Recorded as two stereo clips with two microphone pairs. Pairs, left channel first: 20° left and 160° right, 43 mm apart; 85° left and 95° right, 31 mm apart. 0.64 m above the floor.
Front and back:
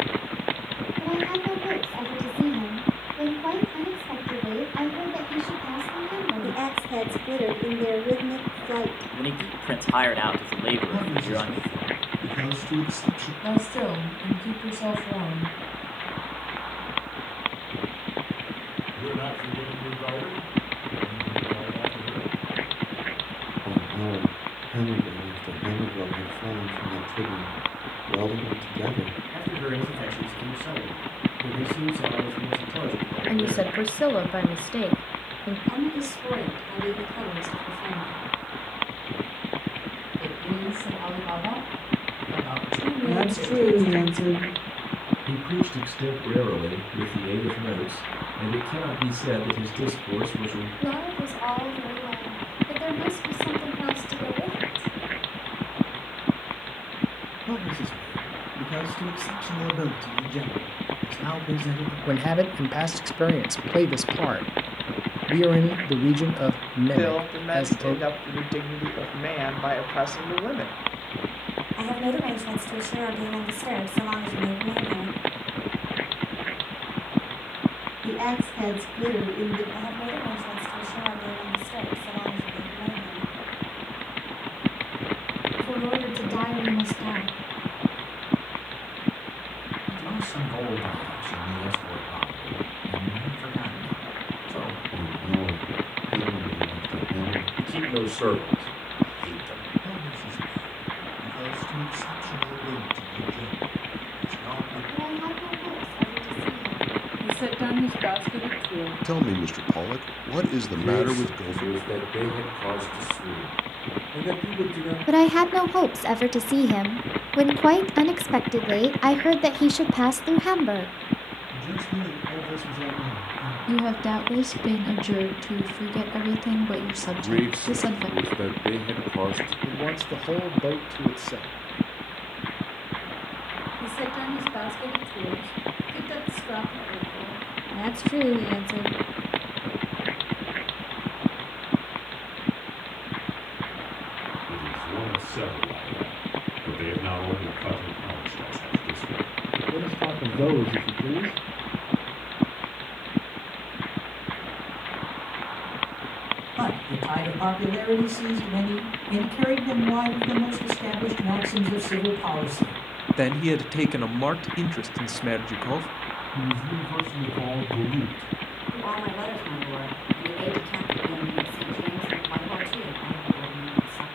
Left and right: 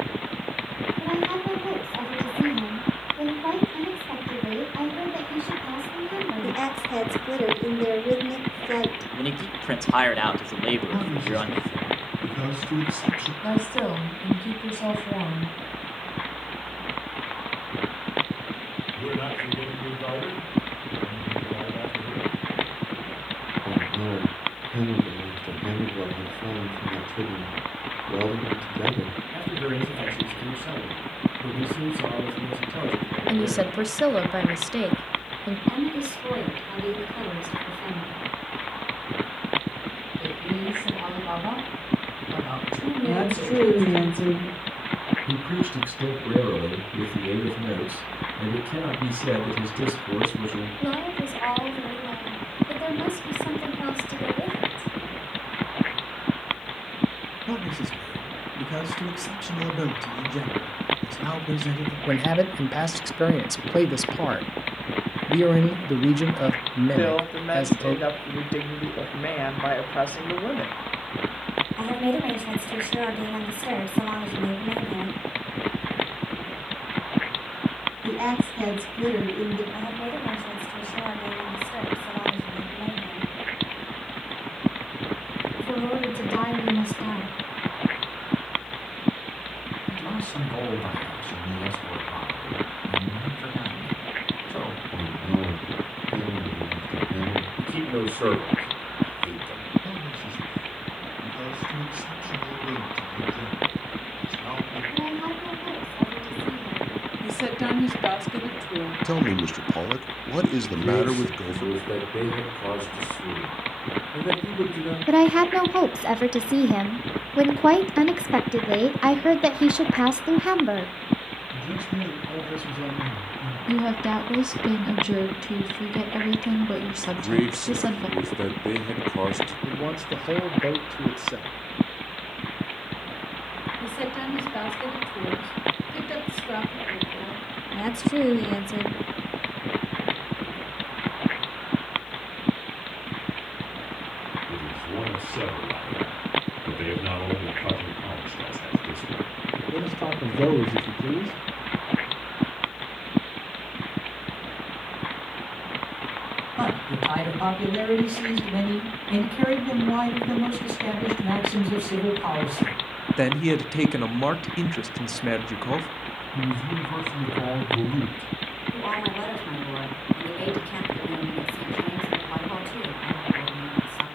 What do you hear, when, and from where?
1.0 s a woman speaking: 95° right, 2.5 m
6.4 s a woman speaking: straight behind, 2.5 m
9.2 s a man speaking: 35° left, 1.0 m
10.9 s a man speaking: 130° right, 5 m
13.4 s a woman speaking: 65° left, 4 m
18.9 s a man speaking: 65° left, 4 m
23.6 s a man speaking: 120° right, 1.7 m
29.3 s a man speaking: 115° right, 4 m
33.3 s a woman speaking: 5° right, 0.8 m
35.7 s a woman speaking: 140° right, 5.5 m
40.2 s a woman speaking: 130° right, 4 m
43.0 s a woman speaking: 105° left, 2.5 m
45.3 s a man speaking: 105° right, 4 m
50.8 s a woman speaking: 85° left, 3.5 m
57.5 s a man speaking: 20° left, 1.2 m
62.1 s a man speaking: 150° left, 0.5 m
67.0 s a woman speaking: 95° left, 1.0 m
71.8 s a woman speaking: 130° right, 3.5 m
78.0 s a woman speaking: 110° right, 4.5 m
79.7 s a woman speaking: 60° left, 3.5 m
85.6 s a woman speaking: 75° left, 3.5 m
89.9 s a man speaking: 60° left, 3.5 m
94.9 s a man speaking: 115° right, 2.5 m
97.6 s a man speaking: 85° right, 1.8 m
99.8 s a man speaking: 135° right, 3.5 m
104.9 s a woman speaking: 135° right, 6 m
107.2 s a woman speaking: 170° left, 1.5 m
109.0 s a man speaking: 90° left, 0.5 m
110.7 s a man speaking: 70° left, 2 m
115.1 s a woman speaking: 80° right, 0.6 m
121.5 s a man speaking: 140° right, 6.5 m
123.7 s a woman speaking: 70° right, 0.8 m
127.1 s a man speaking: 160° right, 0.7 m
129.7 s a man speaking: 55° right, 0.5 m
133.8 s a woman speaking: 50° left, 3 m
137.7 s a woman speaking: 55° left, 0.7 m
144.5 s a man speaking: 110° right, 6 m
149.7 s a man speaking: 175° left, 1.1 m
156.6 s a man speaking: 125° right, 5.5 m
163.2 s a man speaking: 105° left, 0.6 m
166.3 s a man speaking: 80° left, 4.5 m
168.7 s a woman speaking: 80° left, 4 m